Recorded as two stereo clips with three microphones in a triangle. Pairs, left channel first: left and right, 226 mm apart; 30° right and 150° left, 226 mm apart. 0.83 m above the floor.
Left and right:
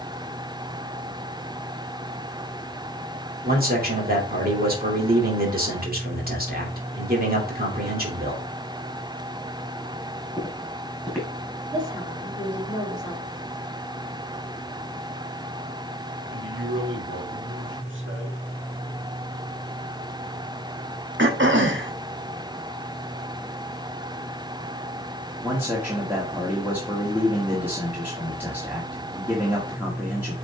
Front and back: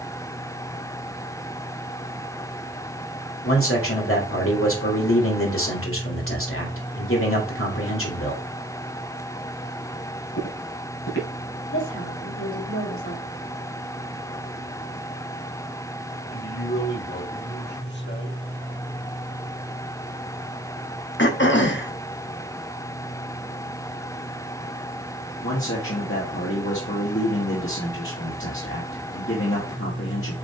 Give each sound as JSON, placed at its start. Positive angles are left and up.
{"t": 3.4, "sound": "a man speaking", "azimuth_deg": -45, "distance_m": 3.0}
{"t": 10.4, "sound": "footsteps", "azimuth_deg": 0, "distance_m": 3.5}
{"t": 11.7, "sound": "a woman speaking", "azimuth_deg": -20, "distance_m": 3.5}
{"t": 16.3, "sound": "a man speaking", "azimuth_deg": -65, "distance_m": 2.0}
{"t": 21.2, "sound": "throat clearing", "azimuth_deg": -60, "distance_m": 1.2}
{"t": 25.4, "sound": "a man speaking", "azimuth_deg": -10, "distance_m": 1.7}